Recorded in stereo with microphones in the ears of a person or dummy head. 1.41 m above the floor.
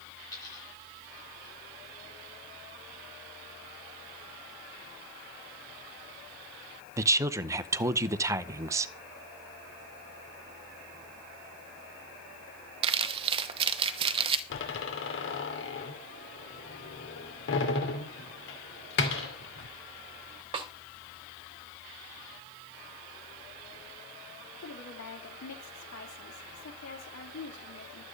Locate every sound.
0.2 s a dropped coin: 20° left (ahead or behind), 9.5 m
7.0 s a woman speaking: 20° right (ahead or behind), 0.7 m
12.8 s crumpling: 30° right (ahead or behind), 0.9 m
14.5 s a door slam: 65° left (ahead or behind), 2.5 m
20.5 s a snare drum: 30° right (ahead or behind), 1.8 m
24.6 s a woman speaking: 85° left, 3.5 m